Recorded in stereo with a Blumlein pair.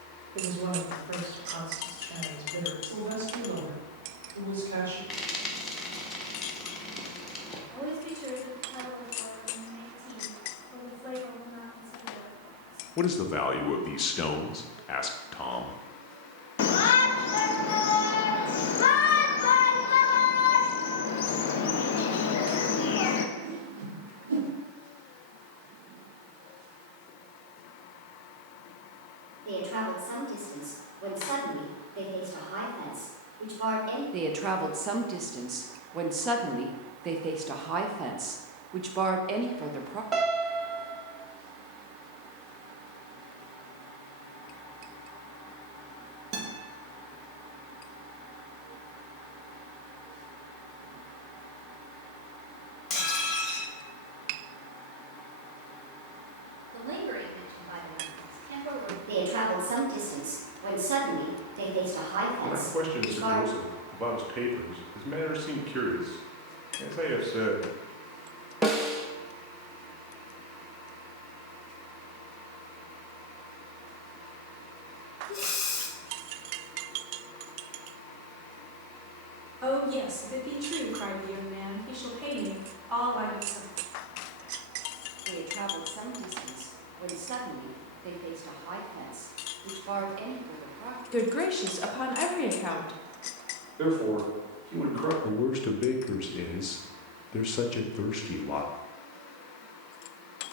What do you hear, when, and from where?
0.3 s a woman speaking: 40° right, 2.5 m
2.8 s a woman speaking: 70° right, 2.5 m
5.1 s frying: 10° left, 1.1 m
7.7 s a woman speaking: 20° right, 2.5 m
13.0 s a man speaking: 25° left, 0.9 m
16.6 s a shout: 55° left, 0.7 m
23.4 s a whoosh: 65° right, 1.6 m
29.4 s a woman speaking: 30° right, 3.5 m
34.1 s a woman speaking: 25° right, 1.1 m
40.1 s a piano: 15° right, 0.8 m
46.3 s a guitar: 30° right, 1.3 m
52.9 s dishes clattering: 20° left, 2 m
56.7 s a woman speaking: 60° right, 2.5 m
59.1 s a woman speaking: 60° right, 1.8 m
62.4 s a man speaking: 15° right, 1.6 m
68.6 s a snare drum: 5° right, 0.9 m
75.3 s breathing: 25° left, 1.0 m
79.6 s a woman speaking: 15° right, 2.5 m
85.3 s a woman speaking: 40° right, 1.5 m
91.1 s a woman speaking: 10° left, 1.3 m
93.8 s a man speaking: 25° right, 3 m
95.2 s a man speaking: 30° left, 1.1 m